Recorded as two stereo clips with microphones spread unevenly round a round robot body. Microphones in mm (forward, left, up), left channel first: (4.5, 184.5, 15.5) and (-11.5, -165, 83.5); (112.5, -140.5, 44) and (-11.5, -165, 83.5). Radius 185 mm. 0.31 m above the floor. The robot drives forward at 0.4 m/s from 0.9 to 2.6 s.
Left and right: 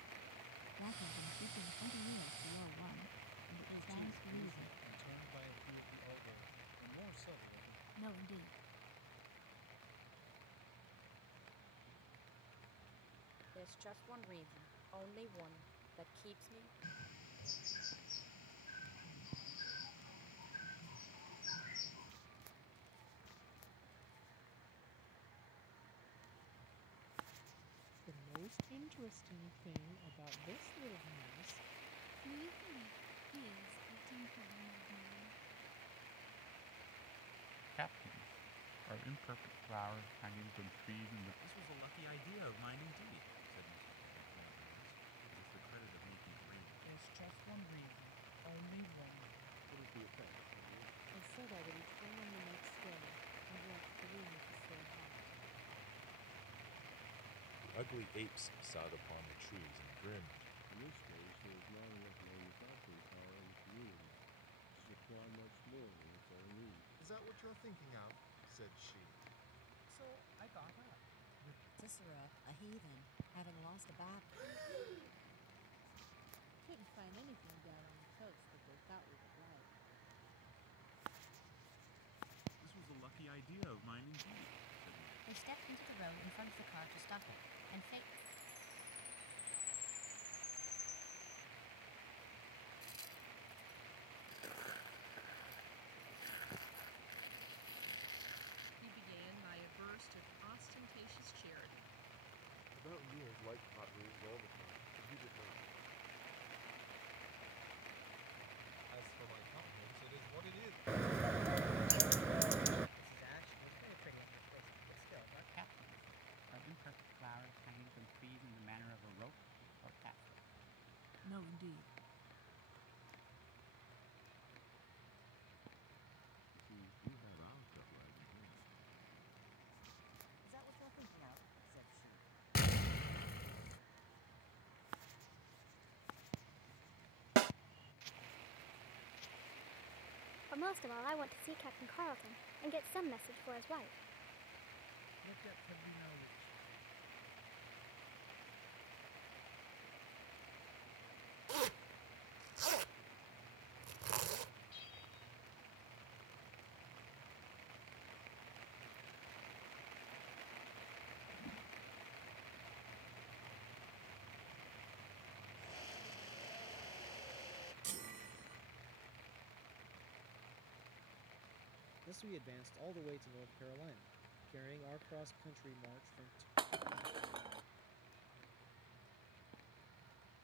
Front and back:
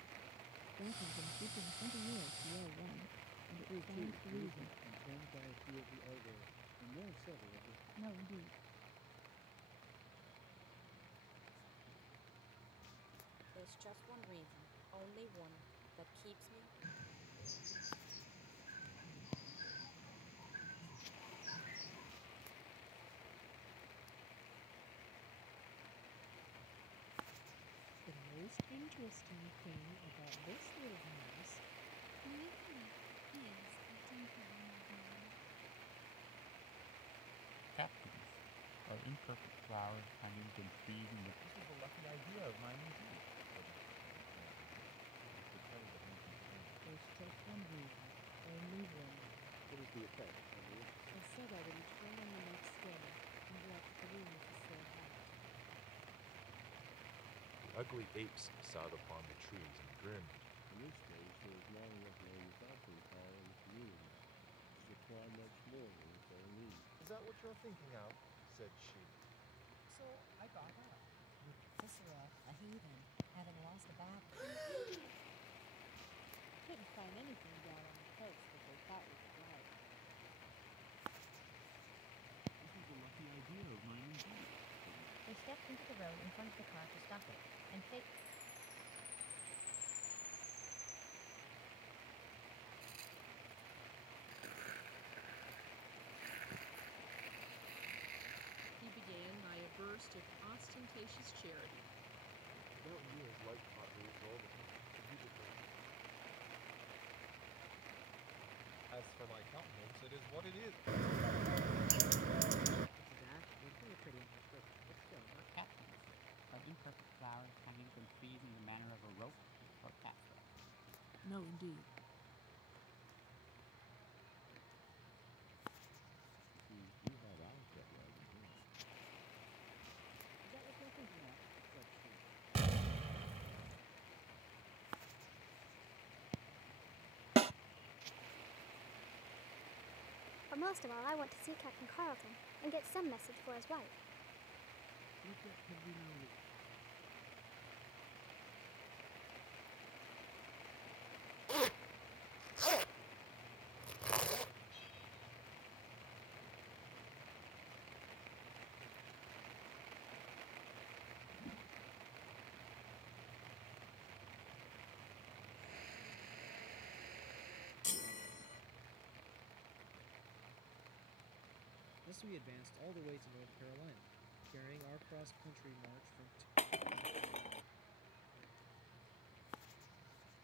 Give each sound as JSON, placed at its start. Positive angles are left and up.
{"t": 0.8, "sound": "a woman speaking", "azimuth_deg": 130}
{"t": 3.7, "sound": "a man speaking", "azimuth_deg": 100}
{"t": 7.9, "sound": "a woman speaking", "azimuth_deg": 105}
{"t": 13.6, "sound": "a woman speaking", "azimuth_deg": 160}
{"t": 16.8, "sound": "a bird", "azimuth_deg": 45}
{"t": 28.1, "sound": "a woman speaking", "azimuth_deg": -5}
{"t": 32.2, "sound": "a woman speaking", "azimuth_deg": -175}
{"t": 37.8, "sound": "a man speaking", "azimuth_deg": 5}
{"t": 41.4, "sound": "a man speaking", "azimuth_deg": 120}
{"t": 46.9, "sound": "a woman speaking", "azimuth_deg": 120}
{"t": 49.7, "sound": "a man speaking", "azimuth_deg": -45}
{"t": 51.1, "sound": "a woman speaking", "azimuth_deg": -10}
{"t": 57.6, "sound": "a man speaking", "azimuth_deg": 85}
{"t": 60.7, "sound": "a man speaking", "azimuth_deg": 30}
{"t": 67.0, "sound": "a man speaking", "azimuth_deg": 70}
{"t": 69.9, "sound": "a man speaking", "azimuth_deg": -155}
{"t": 71.8, "sound": "a woman speaking", "azimuth_deg": 145}
{"t": 74.3, "sound": "breathing", "azimuth_deg": -45}
{"t": 76.5, "sound": "a woman speaking", "azimuth_deg": -30}
{"t": 82.6, "sound": "a man speaking", "azimuth_deg": 135}
{"t": 85.3, "sound": "a woman speaking", "azimuth_deg": 80}
{"t": 88.2, "sound": "a chime", "azimuth_deg": 30}
{"t": 92.8, "sound": "a crack", "azimuth_deg": 165}
{"t": 98.8, "sound": "a woman speaking", "azimuth_deg": -120}
{"t": 102.8, "sound": "a man speaking", "azimuth_deg": 130}
{"t": 108.9, "sound": "a man speaking", "azimuth_deg": -50}
{"t": 110.9, "sound": "a bird", "azimuth_deg": 180}
{"t": 113.0, "sound": "a man speaking", "azimuth_deg": 95}
{"t": 115.5, "sound": "a man speaking", "azimuth_deg": -20}
{"t": 121.2, "sound": "a woman speaking", "azimuth_deg": -40}
{"t": 126.5, "sound": "a man speaking", "azimuth_deg": 35}
{"t": 130.4, "sound": "a man speaking", "azimuth_deg": 120}
{"t": 132.6, "sound": "an explosion", "azimuth_deg": 135}
{"t": 137.4, "sound": "a snare drum", "azimuth_deg": -115}
{"t": 140.5, "sound": "a woman speaking", "azimuth_deg": 20}
{"t": 145.2, "sound": "a man speaking", "azimuth_deg": 85}
{"t": 151.5, "sound": "a zipper", "azimuth_deg": -50}
{"t": 154.7, "sound": "a bell", "azimuth_deg": 60}
{"t": 161.3, "sound": "a whoosh", "azimuth_deg": 40}
{"t": 165.6, "sound": "a scream", "azimuth_deg": 165}
{"t": 167.8, "sound": "a chime", "azimuth_deg": -20}
{"t": 172.1, "sound": "a man speaking", "azimuth_deg": -175}
{"t": 176.6, "sound": "breaking glass", "azimuth_deg": -15}